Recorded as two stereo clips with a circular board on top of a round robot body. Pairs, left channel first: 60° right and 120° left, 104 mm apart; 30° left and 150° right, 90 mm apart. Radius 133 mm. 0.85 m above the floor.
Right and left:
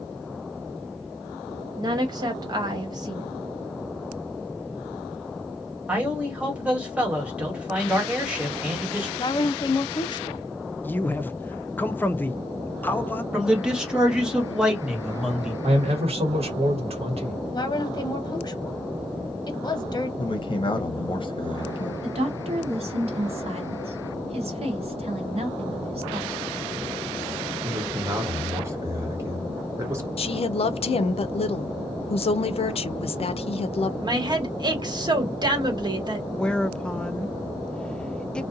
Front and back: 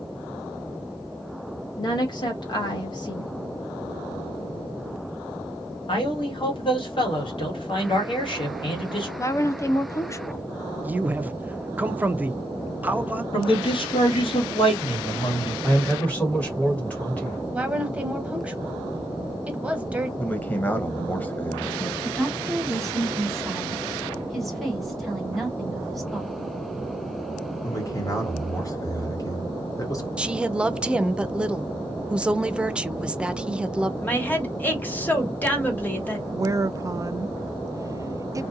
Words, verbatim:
None except I have seen. I only hope those fellows don't find our airship and destroy. Why wouldn't they more comfortable? You have come from the... How about... From the discharges of lightning among the... I am ever so much more than twenty. Why weren't they more punctual? It was dirty. When we came out on the Morse code. The doctor listened in silence, his face telling nothing of his thoughts. When we came out on the Morse code again. That was... She had loved him but little, whose only virtue was that he had loved... My head aches so damnably that... Whereupon...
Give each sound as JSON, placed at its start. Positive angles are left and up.
{"t": 1.8, "sound": "a woman speaking", "azimuth_deg": 70, "distance_m": 1.3}
{"t": 5.9, "sound": "a man speaking", "azimuth_deg": 45, "distance_m": 1.4}
{"t": 9.2, "sound": "a woman speaking", "azimuth_deg": -25, "distance_m": 0.5}
{"t": 10.8, "sound": "a man speaking", "azimuth_deg": -105, "distance_m": 0.6}
{"t": 13.3, "sound": "a man speaking", "azimuth_deg": 40, "distance_m": 1.2}
{"t": 15.6, "sound": "a man speaking", "azimuth_deg": 105, "distance_m": 1.1}
{"t": 17.5, "sound": "a woman speaking", "azimuth_deg": -80, "distance_m": 0.9}
{"t": 20.2, "sound": "a man speaking", "azimuth_deg": -40, "distance_m": 0.9}
{"t": 22.0, "sound": "a woman speaking", "azimuth_deg": 120, "distance_m": 1.3}
{"t": 27.6, "sound": "a man speaking", "azimuth_deg": 65, "distance_m": 1.4}
{"t": 30.2, "sound": "a woman speaking", "azimuth_deg": -70, "distance_m": 0.5}
{"t": 34.0, "sound": "a woman speaking", "azimuth_deg": 95, "distance_m": 1.3}
{"t": 36.3, "sound": "a woman speaking", "azimuth_deg": -140, "distance_m": 0.5}